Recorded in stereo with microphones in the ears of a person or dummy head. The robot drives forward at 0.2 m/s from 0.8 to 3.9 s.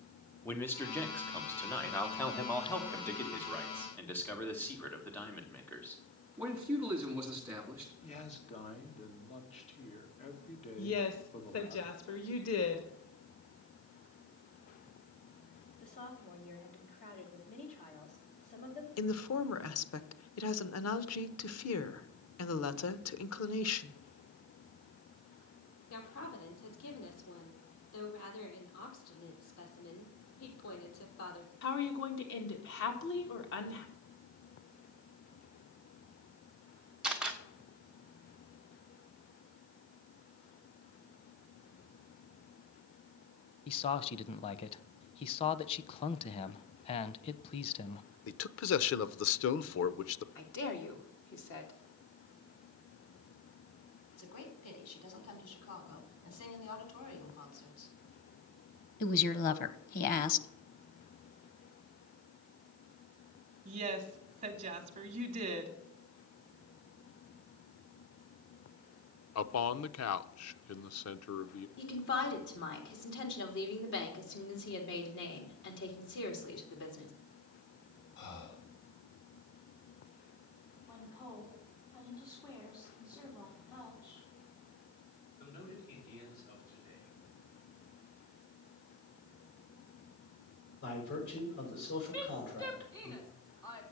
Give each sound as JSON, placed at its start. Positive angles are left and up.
{"t": 0.5, "sound": "a man speaking", "side_deg": 5, "distance_m": 1.2}
{"t": 6.4, "sound": "a man speaking", "side_deg": -15, "distance_m": 2.5}
{"t": 8.0, "sound": "a man speaking", "side_deg": 30, "distance_m": 1.7}
{"t": 10.8, "sound": "a woman speaking", "side_deg": 80, "distance_m": 1.1}
{"t": 15.8, "sound": "a woman speaking", "side_deg": 35, "distance_m": 2.5}
{"t": 19.0, "sound": "a woman speaking", "side_deg": 80, "distance_m": 1.0}
{"t": 25.9, "sound": "a woman speaking", "side_deg": 80, "distance_m": 5.0}
{"t": 31.6, "sound": "a woman speaking", "side_deg": 60, "distance_m": 1.6}
{"t": 37.0, "sound": "a camera shutter", "side_deg": -15, "distance_m": 1.1}
{"t": 43.7, "sound": "a man speaking", "side_deg": 40, "distance_m": 0.5}
{"t": 48.3, "sound": "a man speaking", "side_deg": 70, "distance_m": 0.6}
{"t": 50.4, "sound": "a woman speaking", "side_deg": 60, "distance_m": 1.9}
{"t": 54.1, "sound": "a woman speaking", "side_deg": 85, "distance_m": 4.0}
{"t": 59.0, "sound": "a woman speaking", "side_deg": 50, "distance_m": 0.8}
{"t": 63.6, "sound": "a woman speaking", "side_deg": -40, "distance_m": 1.2}
{"t": 69.3, "sound": "a man speaking", "side_deg": 75, "distance_m": 0.6}
{"t": 71.8, "sound": "a woman speaking", "side_deg": 60, "distance_m": 3.0}
{"t": 78.2, "sound": "breathing", "side_deg": 60, "distance_m": 2.5}
{"t": 80.9, "sound": "a woman speaking", "side_deg": 15, "distance_m": 4.0}
{"t": 85.4, "sound": "a man speaking", "side_deg": 45, "distance_m": 6.5}
{"t": 90.8, "sound": "a man speaking", "side_deg": 60, "distance_m": 6.0}
{"t": 92.1, "sound": "a woman speaking", "side_deg": 15, "distance_m": 3.0}